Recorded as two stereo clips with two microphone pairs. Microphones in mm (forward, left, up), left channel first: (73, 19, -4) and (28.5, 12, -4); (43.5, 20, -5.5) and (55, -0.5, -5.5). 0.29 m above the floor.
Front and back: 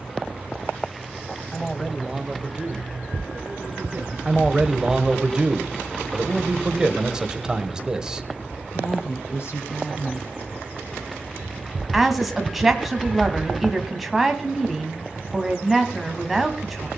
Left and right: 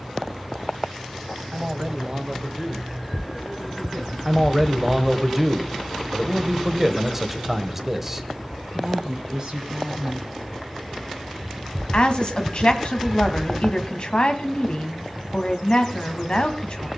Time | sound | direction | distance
1.5 | a man speaking | 40° right | 1.1 m
4.2 | a man speaking | 115° right | 1.2 m
8.7 | a woman speaking | 5° right | 5 m
11.9 | a woman speaking | 100° left | 1.8 m